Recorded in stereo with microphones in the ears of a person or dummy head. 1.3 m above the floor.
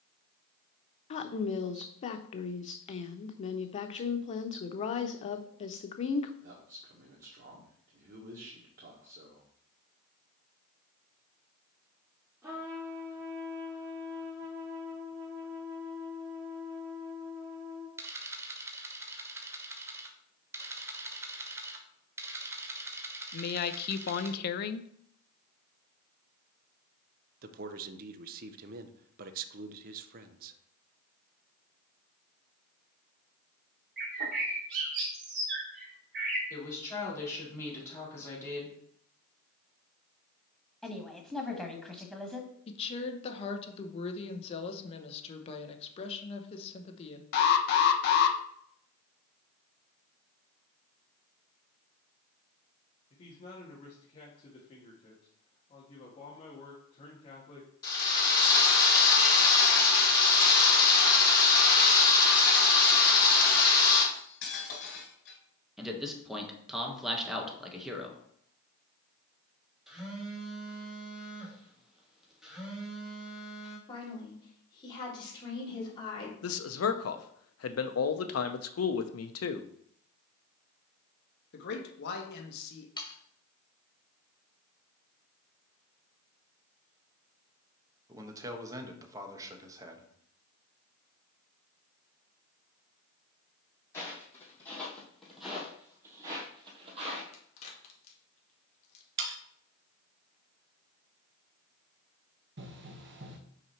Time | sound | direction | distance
1.1 | a woman speaking | 40° left (ahead or behind) | 0.8 m
6.4 | a man speaking | 50° right (ahead or behind) | 1.5 m
12.4 | a trumpet | 15° right (ahead or behind) | 0.9 m
18.0 | a camera shutter | 20° right (ahead or behind) | 1.2 m
23.3 | a woman speaking | 50° left (ahead or behind) | 0.5 m
27.4 | a man speaking | 55° right (ahead or behind) | 0.7 m
34.0 | a bird | 40° right (ahead or behind) | 1.1 m
36.5 | a woman speaking | 10° left (ahead or behind) | 3 m
40.8 | a woman speaking | 5° right (ahead or behind) | 1.1 m
42.7 | a woman speaking | 30° left (ahead or behind) | 1.0 m
47.3 | an alarm | 55° left (ahead or behind) | 0.9 m
53.1 | a man speaking | 30° left (ahead or behind) | 1.6 m
57.8 | a drill | 20° left (ahead or behind) | 4 m
64.1 | cutlery clinking | 80° left | 3 m
65.8 | a man speaking | 5° right (ahead or behind) | 1.3 m
69.9 | a phone buzzing | 5° right (ahead or behind) | 2 m
73.9 | a woman speaking | 25° left (ahead or behind) | 3 m
76.4 | a man speaking | 75° left (ahead or behind) | 0.8 m
81.5 | a man speaking | 60° left (ahead or behind) | 1.7 m
83.0 | sawing | 25° left (ahead or behind) | 0.9 m
88.1 | a man speaking | 25° right (ahead or behind) | 1.2 m
93.9 | footsteps | 15° left (ahead or behind) | 3 m
97.3 | a crack | 35° left (ahead or behind) | 2 m
99.2 | sawing | 55° right (ahead or behind) | 0.7 m
102.6 | a pop | 60° right (ahead or behind) | 0.7 m